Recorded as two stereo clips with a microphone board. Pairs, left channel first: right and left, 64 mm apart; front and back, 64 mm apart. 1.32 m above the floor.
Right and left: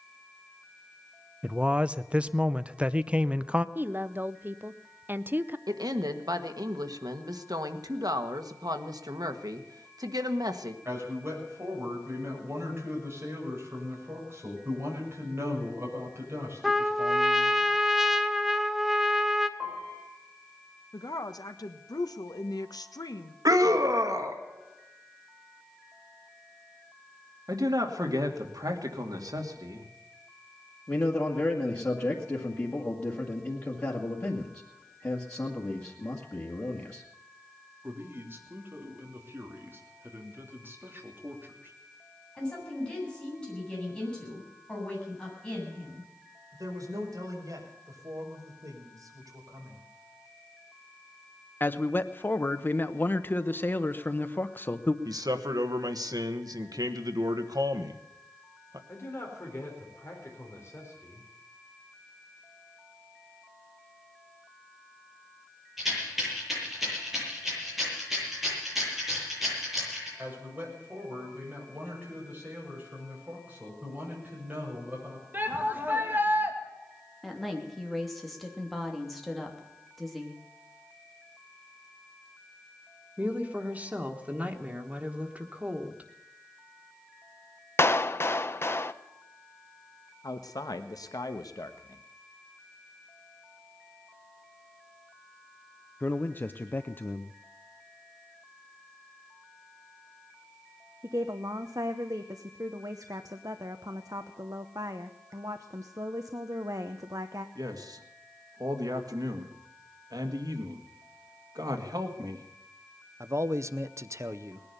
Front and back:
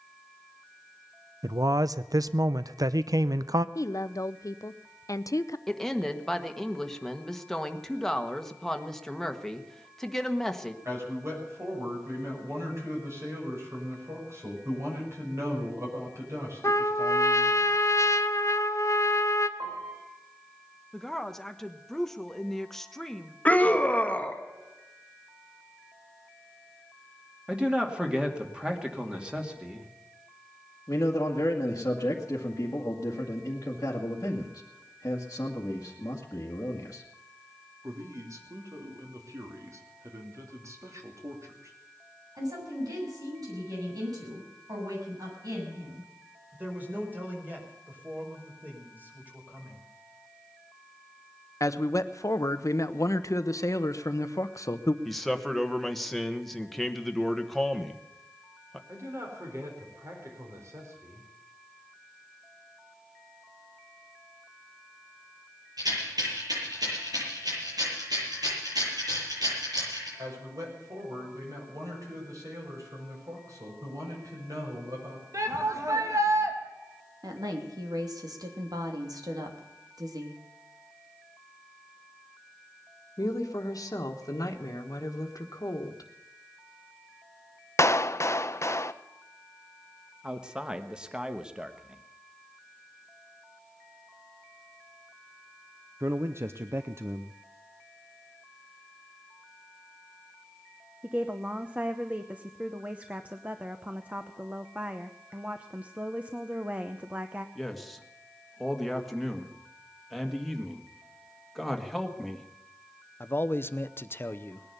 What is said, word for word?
It was at this moment that he came in contact. He loved old people, and two. It ended by the Englishman bestowing two dollars upon Mister Murphy to get a message. As we went forward, we met one or two of the sailors from the forecastle who wanted to know about the dust that was falling. The guards acted brutal in the extreme. I do not forget the practical necessity. We know that on very many subjects, different people hold different and incompatible opinions. Hence, some beliefs must be erroneous. For these, Pluto and the Furies had invented special tortures. And something did seem to be getting into, or waking up in him. There was no telling yet the form of the things which were coming. As we went forward, we met one or two of the sailors from the forecastle who... He suffered over my sins and came to the door to call me. I do not forget the practical necessity. As we went forward, we met one or two of the sailors from the forecastle who wanted to know about... At length, he raised his stiffened body and stood up, dizzy. Merely for herself, the nightmare might have left her cold. Outside, the sky was darkening. Colonel Winchester beckoned to him. He gave a long sigh of relief as he threw the waste scraps of leather upon the top of the low fire and watched them slowly smolder away into black ash. Yes, all the afternoon and the evening. God help me. I've always meant to tell you,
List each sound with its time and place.
1.4 s a man speaking: 160° left, 0.5 m
3.8 s a woman speaking: 30° left, 0.5 m
5.7 s a woman speaking: 85° left, 1.4 m
10.8 s a man speaking: 140° left, 6 m
16.6 s a trumpet: straight ahead, 1.0 m
19.6 s a piano: 165° left, 6.5 m
20.9 s a woman speaking: 85° right, 1.2 m
23.4 s a scream: 65° left, 1.4 m
27.5 s a man speaking: 105° left, 2.5 m
30.9 s a man speaking: 45° right, 1.9 m
37.8 s a man speaking: 145° left, 3 m
42.4 s a woman speaking: 165° right, 8.5 m
46.5 s a man speaking: 120° left, 5 m
51.6 s a man speaking: 35° right, 0.9 m
55.0 s a man speaking: 90° left, 1.3 m
58.9 s a man speaking: 140° right, 4 m
65.8 s a rattle: 175° left, 9 m
70.2 s a man speaking: 155° left, 8 m
75.3 s a shout: 150° left, 2 m
77.2 s a woman speaking: straight behind, 3 m
83.2 s a woman speaking: 25° left, 1.3 m
87.8 s a clap: 40° right, 0.6 m
90.2 s a man speaking: 105° right, 1.0 m
96.0 s a man speaking: 145° right, 0.7 m
101.0 s a woman speaking: 115° left, 0.8 m
107.5 s a man speaking: 90° left, 1.9 m
113.2 s a man speaking: 50° left, 0.7 m